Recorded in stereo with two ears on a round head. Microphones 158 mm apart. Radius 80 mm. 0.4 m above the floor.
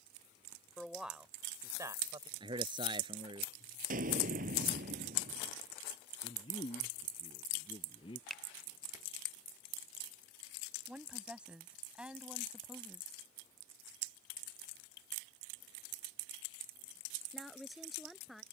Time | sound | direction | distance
0.8 | a man speaking | centre (ahead or behind) | ?
2.4 | a man speaking | 25° right (ahead or behind) | ?
3.9 | an explosion | 45° right (ahead or behind) | ?
6.2 | a man speaking | 30° left (ahead or behind) | ?
8.3 | a finger snap | centre (ahead or behind) | ?
10.9 | a woman speaking | 5° right (ahead or behind) | ?
17.3 | a woman speaking | centre (ahead or behind) | ?